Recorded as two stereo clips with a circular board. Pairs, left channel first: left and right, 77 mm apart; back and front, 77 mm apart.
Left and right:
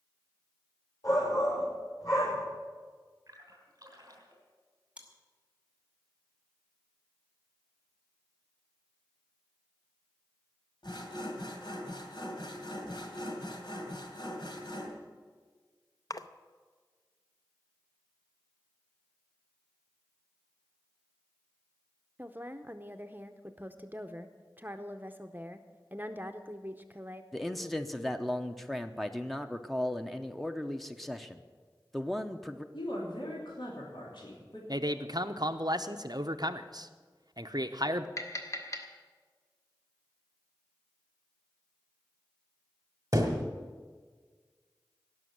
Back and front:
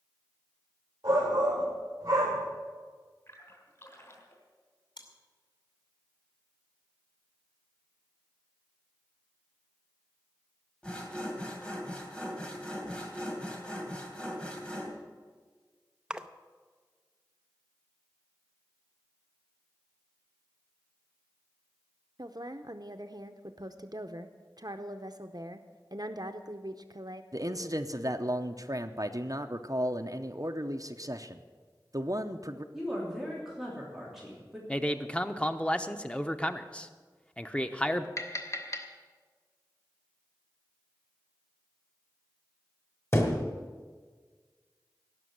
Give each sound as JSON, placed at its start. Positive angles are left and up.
{"t": 1.0, "sound": "a shout", "azimuth_deg": 50, "distance_m": 6.0}
{"t": 3.3, "sound": "a splash", "azimuth_deg": -130, "distance_m": 3.0}
{"t": 5.0, "sound": "chewing", "azimuth_deg": -165, "distance_m": 2.5}
{"t": 10.8, "sound": "sawing", "azimuth_deg": 105, "distance_m": 2.5}
{"t": 16.1, "sound": "a splash", "azimuth_deg": 75, "distance_m": 0.6}
{"t": 22.2, "sound": "a woman speaking", "azimuth_deg": -25, "distance_m": 0.7}
{"t": 27.3, "sound": "a man speaking", "azimuth_deg": 5, "distance_m": 0.7}
{"t": 32.7, "sound": "a woman speaking", "azimuth_deg": 85, "distance_m": 3.0}
{"t": 34.7, "sound": "a man speaking", "azimuth_deg": -105, "distance_m": 0.8}
{"t": 38.2, "sound": "tapping", "azimuth_deg": 135, "distance_m": 1.3}
{"t": 43.1, "sound": "a thud", "azimuth_deg": -135, "distance_m": 1.9}